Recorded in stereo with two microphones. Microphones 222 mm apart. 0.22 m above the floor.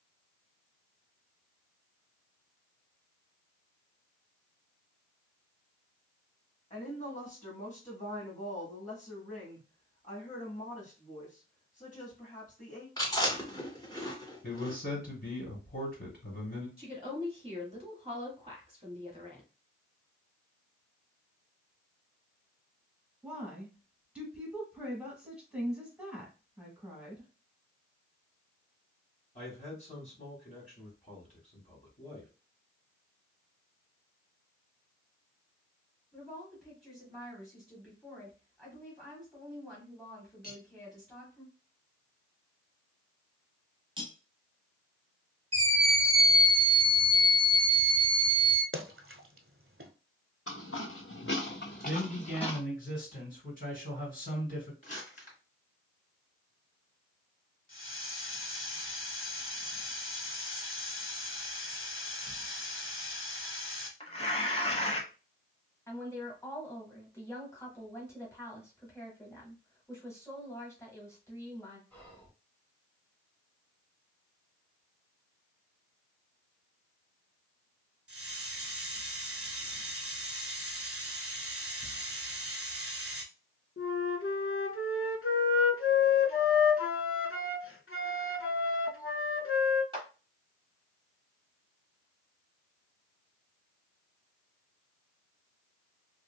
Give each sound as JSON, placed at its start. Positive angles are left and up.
{"t": 6.7, "sound": "a woman speaking", "side_deg": 35, "distance_m": 1.8}
{"t": 13.0, "sound": "chewing", "side_deg": 15, "distance_m": 1.6}
{"t": 14.4, "sound": "a man speaking", "side_deg": 45, "distance_m": 1.7}
{"t": 16.8, "sound": "a woman speaking", "side_deg": -25, "distance_m": 1.1}
{"t": 23.2, "sound": "a woman speaking", "side_deg": -5, "distance_m": 1.4}
{"t": 29.4, "sound": "a man speaking", "side_deg": 35, "distance_m": 1.6}
{"t": 36.1, "sound": "a woman speaking", "side_deg": 0, "distance_m": 1.3}
{"t": 40.4, "sound": "cutlery clinking", "side_deg": 45, "distance_m": 1.6}
{"t": 44.0, "sound": "cutlery clinking", "side_deg": -20, "distance_m": 0.9}
{"t": 45.5, "sound": "a scream", "side_deg": -25, "distance_m": 1.3}
{"t": 48.7, "sound": "a splash", "side_deg": -65, "distance_m": 0.8}
{"t": 50.5, "sound": "footsteps", "side_deg": 80, "distance_m": 0.9}
{"t": 51.8, "sound": "a man speaking", "side_deg": 40, "distance_m": 2.0}
{"t": 54.8, "sound": "crumpling", "side_deg": 40, "distance_m": 1.6}
{"t": 57.7, "sound": "a hiss", "side_deg": 65, "distance_m": 0.7}
{"t": 64.0, "sound": "tearing paper", "side_deg": 25, "distance_m": 0.6}
{"t": 65.9, "sound": "a woman speaking", "side_deg": 10, "distance_m": 1.4}
{"t": 71.9, "sound": "whispering", "side_deg": 5, "distance_m": 2.0}
{"t": 78.1, "sound": "a hiss", "side_deg": -80, "distance_m": 0.8}
{"t": 83.8, "sound": "a flute", "side_deg": 70, "distance_m": 0.6}
{"t": 89.9, "sound": "a clap", "side_deg": -25, "distance_m": 1.0}